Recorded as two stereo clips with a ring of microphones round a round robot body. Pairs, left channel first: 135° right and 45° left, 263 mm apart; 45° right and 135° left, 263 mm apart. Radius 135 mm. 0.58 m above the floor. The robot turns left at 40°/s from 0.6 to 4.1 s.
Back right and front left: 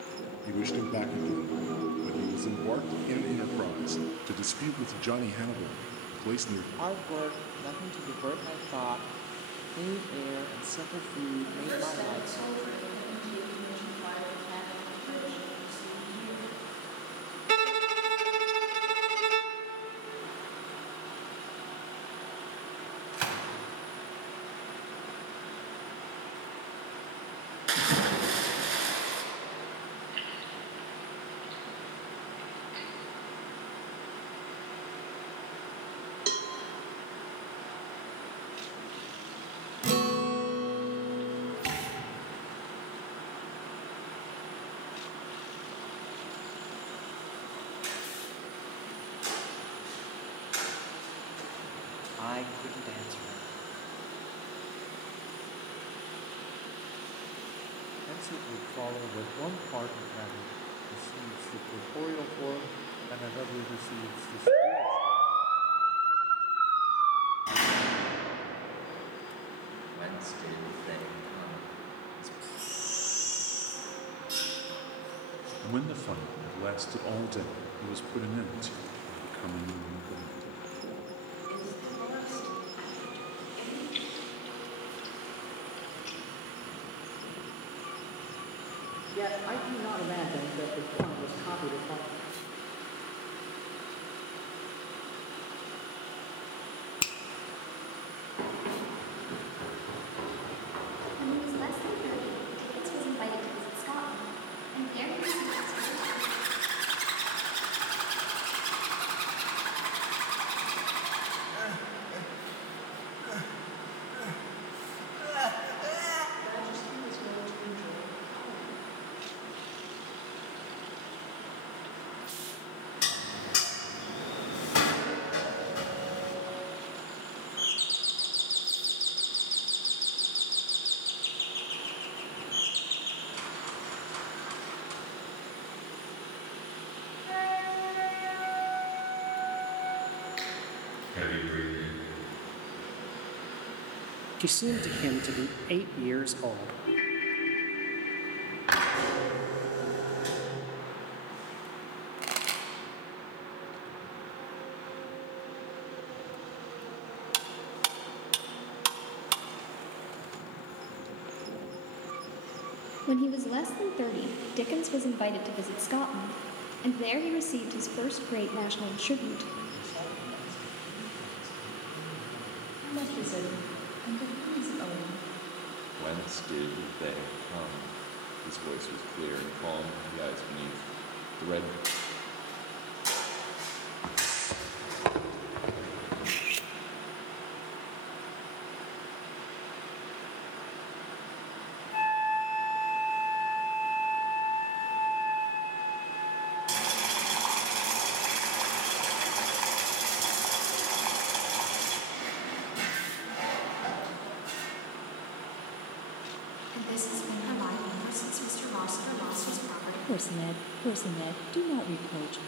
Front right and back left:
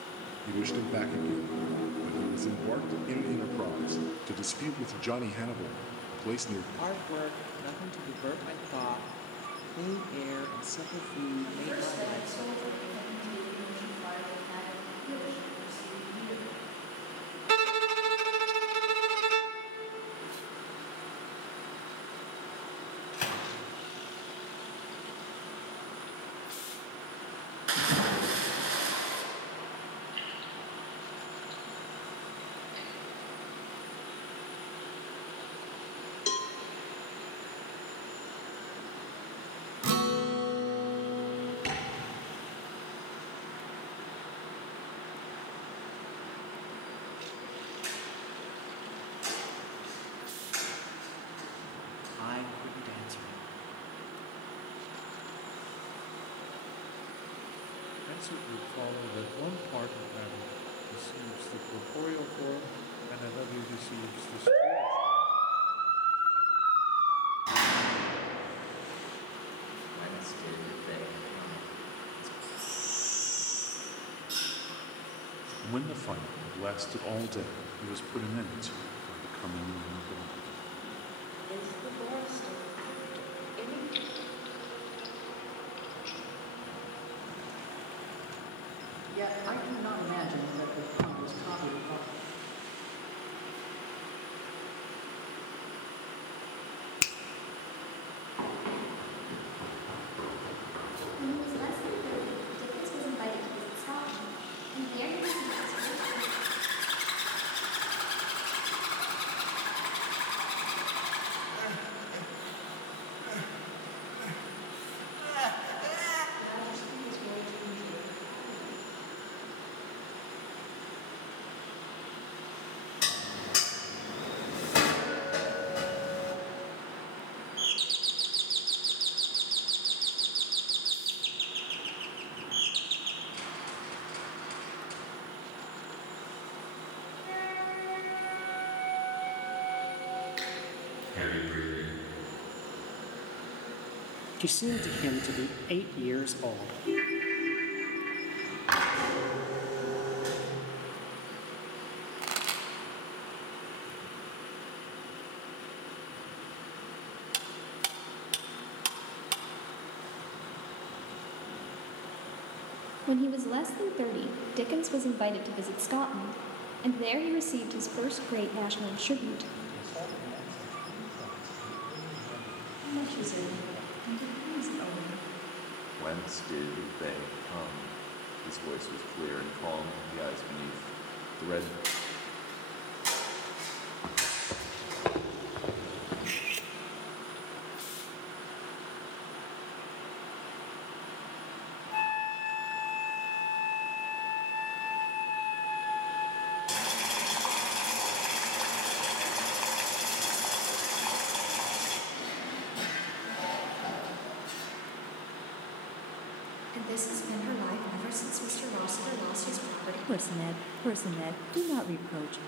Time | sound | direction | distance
0.5 | a man speaking | 175° right | 0.8 m
6.8 | a woman speaking | 15° right | 0.7 m
11.4 | a woman speaking | 55° left | 4.5 m
17.5 | a violin | 105° left | 0.6 m
23.1 | a gunshot | 20° left | 2.5 m
27.7 | a splash | 95° left | 2.5 m
30.1 | keys jangling | 60° left | 3 m
36.3 | a cowbell | 5° left | 1.2 m
39.8 | a guitar | 110° left | 1.8 m
41.6 | tapping | 75° left | 7.5 m
47.8 | breathing | 95° left | 5.5 m
52.2 | a man speaking | 130° left | 1.2 m
58.1 | a man speaking | 60° right | 0.7 m
64.5 | a siren | 100° left | 2 m
67.5 | a door slam | 160° left | 4 m
70.0 | a man speaking | straight ahead | 2.5 m
72.4 | a baby crying | 105° left | 6 m
75.6 | a man speaking | 45° left | 0.9 m
81.5 | a woman speaking | 140° right | 2.5 m
83.9 | keys jangling | 70° right | 1.7 m
89.2 | a man speaking | 145° left | 1.4 m
91.0 | a thud | 145° left | 0.7 m
97.0 | a finger snap | 75° right | 0.5 m
98.4 | running footsteps | 105° left | 5.5 m
101.2 | a woman speaking | 60° left | 4.5 m
105.2 | a zipper | 5° left | 4 m
111.5 | crying | 125° left | 1.7 m
116.4 | a woman speaking | 95° left | 2.5 m
123.0 | dishes clattering | 95° right | 1.9 m
127.6 | a doorbell | 150° left | 1.1 m
133.3 | a whoosh | 75° left | 3.5 m
137.2 | a flute | 75° left | 6.5 m
140.4 | breathing | 130° left | 7 m
144.4 | a man speaking | 5° left | 0.7 m
146.8 | a ringtone | 135° right | 2.0 m
148.7 | a drill | 95° left | 4.5 m
152.2 | a pop | 105° left | 1.6 m
157.3 | cutlery clinking | 75° left | 0.7 m
163.1 | a woman speaking | 175° right | 1.0 m
169.7 | a man speaking | 140° right | 3 m
172.8 | a woman speaking | 140° left | 3 m
176.0 | a man speaking | 20° left | 0.9 m
181.8 | breathing | 125° left | 6.5 m
184.0 | footsteps | 60° left | 1.3 m
186.2 | cutlery clinking | 75° left | 0.7 m
191.9 | a flute | 70° right | 1.0 m
196.7 | boiling | 45° left | 3 m
202.1 | a drawer | 30° left | 1.6 m
206.7 | a woman speaking | 170° right | 3 m
210.1 | a woman speaking | 155° right | 0.6 m